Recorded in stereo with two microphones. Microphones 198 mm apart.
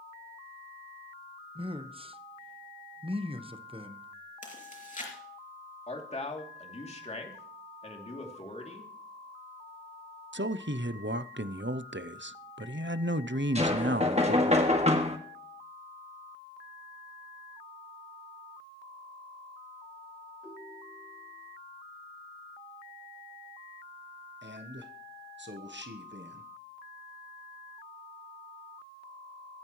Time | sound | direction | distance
1.6 | a man speaking | 30° right (ahead or behind) | 1.2 m
4.4 | chewing | 45° left (ahead or behind) | 4 m
5.9 | a man speaking | 35° left (ahead or behind) | 3 m
10.3 | a man speaking | 70° right (ahead or behind) | 0.6 m
13.6 | knocking | 35° right (ahead or behind) | 1.6 m
20.4 | a ringtone | centre (ahead or behind) | 4 m
24.4 | a man speaking | 65° right (ahead or behind) | 1.1 m